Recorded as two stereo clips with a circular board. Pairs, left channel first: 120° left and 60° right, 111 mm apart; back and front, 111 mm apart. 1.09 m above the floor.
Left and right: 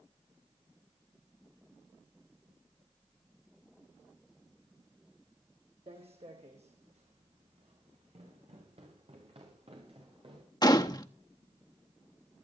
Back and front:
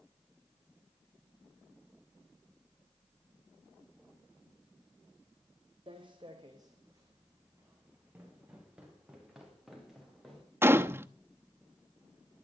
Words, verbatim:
Thanks, staircase.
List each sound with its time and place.
5.9 s footsteps: 40° right, 3.5 m; by 10.4 s 95° right, 6.5 m
10.6 s a gunshot: 70° left, 0.9 m